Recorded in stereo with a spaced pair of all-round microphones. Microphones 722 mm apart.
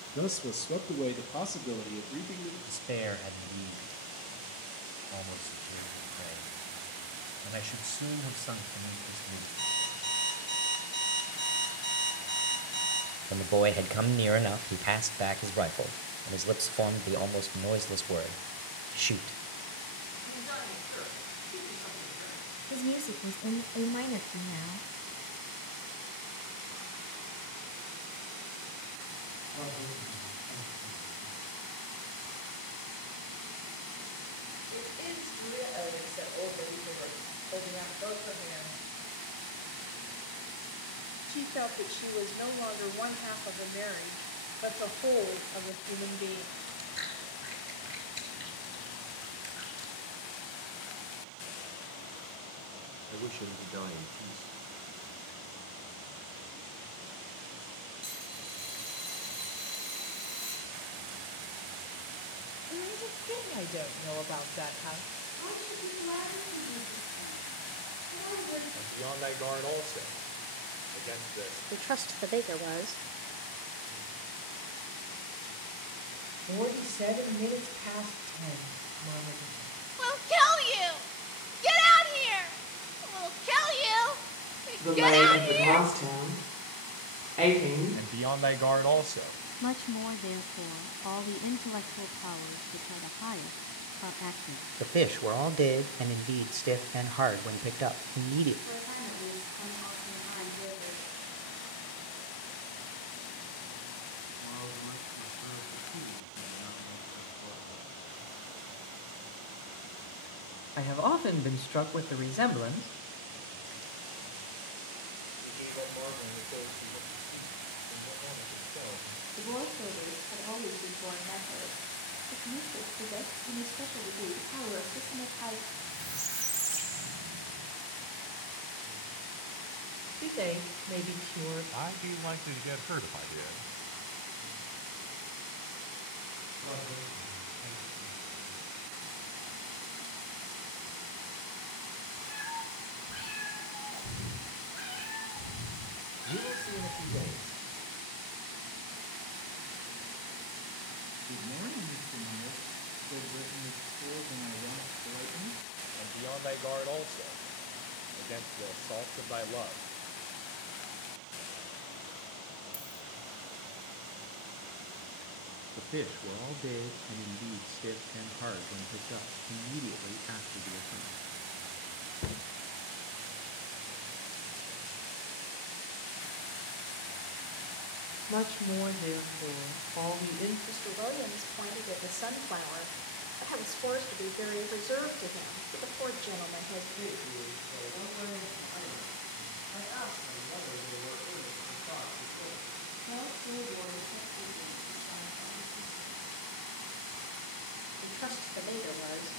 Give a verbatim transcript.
Thus was swept away the possibility of reaping the despair had indeed almost secured the prey, and I should soon have sunk beneath his roof. When the boy had come near enough, he passed back his rifle, and his lips formed the almost noiseless word, shoot. His music was in A minor key now. It is Julia Elliott, said old Lady Hibbert, holding out both her hands. She felt that she was no longer one half of a Mary, but the whole of a human being. I wish him to die in peace. There is a thing I don't know about that house. Why should you gladly do this? Why would... And beyond that guard also. Against this. The trust the baker was. Forty-seven minutes past ten, murmured the We'll kill you! Get out here! We'll kill you! The Get out of here! The Town. Eighteen. And beyond thy guard also. Much more, therefore, all the intellectual powers which are the highest are active. The fish were all dead and indeed stiff and hard when picked up immediately. For a time at least, unoften unwieldy. I have often been struck with the resemblance. The boy soldiers had always been born mentors. Its mistress possessed in a special degree the power of systematizing. Today may be cured. I'd be likely to get hurt if I did. You will see in a few days. Did Mary Mister Myers so Britain is full than ironic politeness? And beyond thy guard also, against the assaults of thy love. The fish were all dead and indeed stiff and hard when picked up immediately after the offense. Much more, therefore, all the Mister Williams pointed at the sunflower that was forced to be very reserved to him, but the poor gentleman had great views. I asked them whether they were earnest in thought before. Well, they were the trust the mater was.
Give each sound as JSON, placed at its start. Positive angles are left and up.
{"t": 0.1, "sound": "a man speaking", "side_deg": 20, "distance_m": 1.6}
{"t": 2.7, "sound": "a man speaking", "side_deg": -50, "distance_m": 1.3}
{"t": 9.6, "sound": "an alarm clock", "side_deg": 50, "distance_m": 3.5}
{"t": 13.3, "sound": "a man speaking", "side_deg": -50, "distance_m": 0.8}
{"t": 20.2, "sound": "a man speaking", "side_deg": 20, "distance_m": 6.0}
{"t": 22.7, "sound": "a woman speaking", "side_deg": 30, "distance_m": 1.1}
{"t": 29.5, "sound": "a man speaking", "side_deg": 50, "distance_m": 10.0}
{"t": 34.7, "sound": "a woman speaking", "side_deg": 50, "distance_m": 5.5}
{"t": 41.3, "sound": "a woman speaking", "side_deg": 50, "distance_m": 1.1}
{"t": 46.5, "sound": "chewing", "side_deg": -70, "distance_m": 4.5}
{"t": 53.1, "sound": "a man speaking", "side_deg": -70, "distance_m": 1.5}
{"t": 58.0, "sound": "a dropped coin", "side_deg": -30, "distance_m": 8.5}
{"t": 62.7, "sound": "a woman speaking", "side_deg": 65, "distance_m": 1.6}
{"t": 65.4, "sound": "a woman speaking", "side_deg": -70, "distance_m": 5.5}
{"t": 68.7, "sound": "a man speaking", "side_deg": -65, "distance_m": 1.7}
{"t": 71.7, "sound": "a woman speaking", "side_deg": -65, "distance_m": 0.6}
{"t": 76.5, "sound": "a woman speaking", "side_deg": -70, "distance_m": 2.5}
{"t": 80.0, "sound": "a shout", "side_deg": 0, "distance_m": 1.2}
{"t": 84.8, "sound": "a woman speaking", "side_deg": -10, "distance_m": 7.0}
{"t": 88.0, "sound": "a man speaking", "side_deg": -35, "distance_m": 0.6}
{"t": 89.6, "sound": "a woman speaking", "side_deg": 30, "distance_m": 0.5}
{"t": 94.8, "sound": "a man speaking", "side_deg": -55, "distance_m": 0.9}
{"t": 98.7, "sound": "a woman speaking", "side_deg": 25, "distance_m": 5.5}
{"t": 104.4, "sound": "a man speaking", "side_deg": 55, "distance_m": 2.0}
{"t": 110.8, "sound": "a man speaking", "side_deg": 60, "distance_m": 1.1}
{"t": 115.4, "sound": "a man speaking", "side_deg": -80, "distance_m": 3.5}
{"t": 119.4, "sound": "a woman speaking", "side_deg": 5, "distance_m": 4.5}
{"t": 125.7, "sound": "a squeak", "side_deg": -40, "distance_m": 1.0}
{"t": 130.2, "sound": "a woman speaking", "side_deg": -70, "distance_m": 1.9}
{"t": 131.7, "sound": "a man speaking", "side_deg": -45, "distance_m": 0.6}
{"t": 136.6, "sound": "a man speaking", "side_deg": -25, "distance_m": 9.5}
{"t": 142.2, "sound": "a cat meowing", "side_deg": 65, "distance_m": 6.5}
{"t": 146.2, "sound": "a man speaking", "side_deg": 60, "distance_m": 1.7}
{"t": 151.3, "sound": "a man speaking", "side_deg": -15, "distance_m": 2.5}
{"t": 156.0, "sound": "a man speaking", "side_deg": 60, "distance_m": 0.7}
{"t": 162.7, "sound": "a dropped coin", "side_deg": 10, "distance_m": 2.0}
{"t": 165.8, "sound": "a man speaking", "side_deg": -15, "distance_m": 1.4}
{"t": 172.2, "sound": "a cupboard door", "side_deg": 75, "distance_m": 0.7}
{"t": 178.3, "sound": "a woman speaking", "side_deg": 75, "distance_m": 2.0}
{"t": 180.7, "sound": "a woman speaking", "side_deg": -55, "distance_m": 2.5}
{"t": 186.9, "sound": "a man speaking", "side_deg": 5, "distance_m": 10.0}
{"t": 193.1, "sound": "a woman speaking", "side_deg": -25, "distance_m": 4.5}
{"t": 198.0, "sound": "a woman speaking", "side_deg": 85, "distance_m": 4.0}